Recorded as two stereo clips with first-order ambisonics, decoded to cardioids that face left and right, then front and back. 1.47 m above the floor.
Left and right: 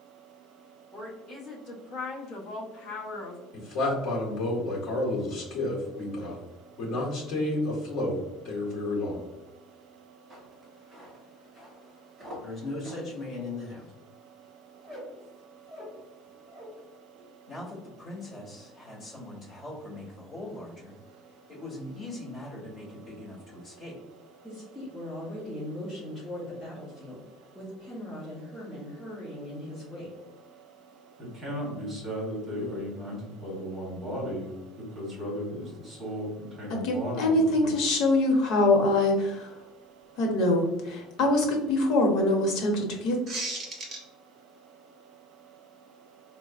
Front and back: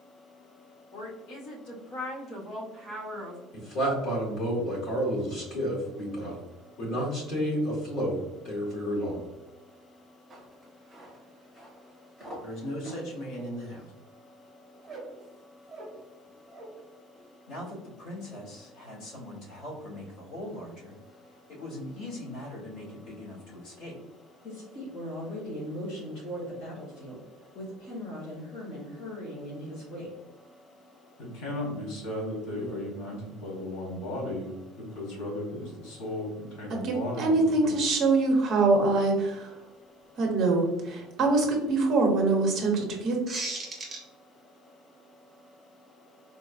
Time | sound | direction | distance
0.9 | a woman speaking | 15° left | 1.1 m
3.5 | a man speaking | 50° left | 1.3 m
10.3 | footsteps | 155° right | 1.5 m
12.4 | a man speaking | 25° left | 1.1 m
14.7 | a squeak | 170° right | 1.1 m
17.5 | a man speaking | 35° left | 2.0 m
24.4 | a woman speaking | 5° left | 1.9 m
31.2 | a man speaking | 5° right | 1.1 m
36.7 | a woman speaking | 125° left | 0.8 m
43.3 | a squeak | 130° right | 1.0 m